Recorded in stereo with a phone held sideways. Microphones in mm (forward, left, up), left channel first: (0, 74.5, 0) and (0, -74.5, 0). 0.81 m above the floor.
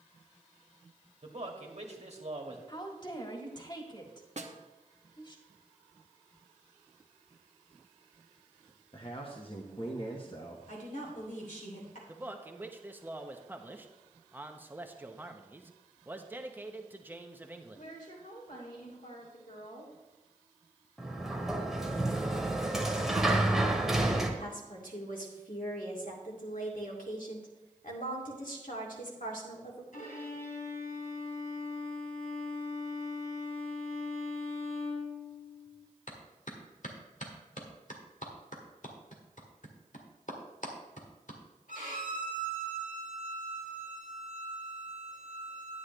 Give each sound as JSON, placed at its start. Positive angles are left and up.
{"t": 1.2, "sound": "a man speaking", "side_deg": -50, "distance_m": 1.6}
{"t": 2.7, "sound": "a woman speaking", "side_deg": 30, "distance_m": 1.6}
{"t": 4.4, "sound": "a snare drum", "side_deg": -55, "distance_m": 0.8}
{"t": 8.9, "sound": "a man speaking", "side_deg": 40, "distance_m": 1.1}
{"t": 10.7, "sound": "a woman speaking", "side_deg": 65, "distance_m": 3.0}
{"t": 12.1, "sound": "a man speaking", "side_deg": -15, "distance_m": 0.8}
{"t": 17.8, "sound": "a woman speaking", "side_deg": 75, "distance_m": 3.5}
{"t": 21.0, "sound": "a sliding door", "side_deg": -5, "distance_m": 1.3}
{"t": 24.4, "sound": "a woman speaking", "side_deg": 75, "distance_m": 2.0}
{"t": 29.9, "sound": "a violin", "side_deg": 65, "distance_m": 3.5}
{"t": 36.1, "sound": "a clap", "side_deg": 65, "distance_m": 1.5}
{"t": 41.7, "sound": "a violin", "side_deg": 75, "distance_m": 3.5}